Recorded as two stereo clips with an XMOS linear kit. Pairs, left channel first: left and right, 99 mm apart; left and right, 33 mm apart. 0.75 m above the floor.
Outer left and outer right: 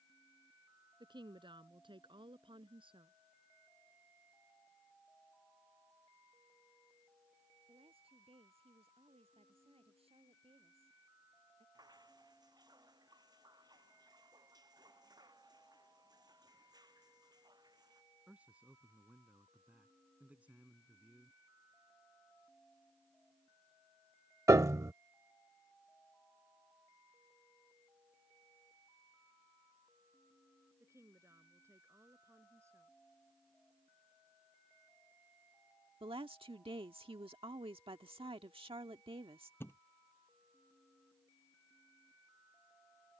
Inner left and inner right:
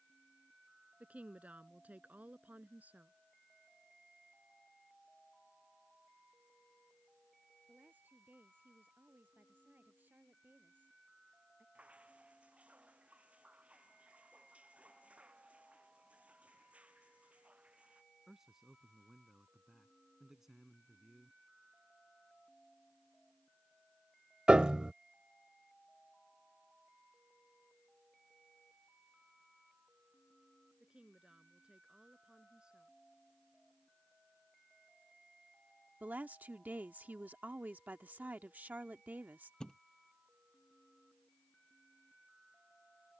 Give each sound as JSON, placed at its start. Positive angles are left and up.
{"t": 1.0, "sound": "a woman speaking", "side_deg": -50}
{"t": 7.7, "sound": "a woman speaking", "side_deg": -75}
{"t": 11.8, "sound": "dripping", "side_deg": -45}
{"t": 18.3, "sound": "a man speaking", "side_deg": -15}
{"t": 24.5, "sound": "a piano", "side_deg": -30}
{"t": 30.8, "sound": "a woman speaking", "side_deg": -25}
{"t": 36.0, "sound": "a woman speaking", "side_deg": -65}
{"t": 39.6, "sound": "a thud", "side_deg": 25}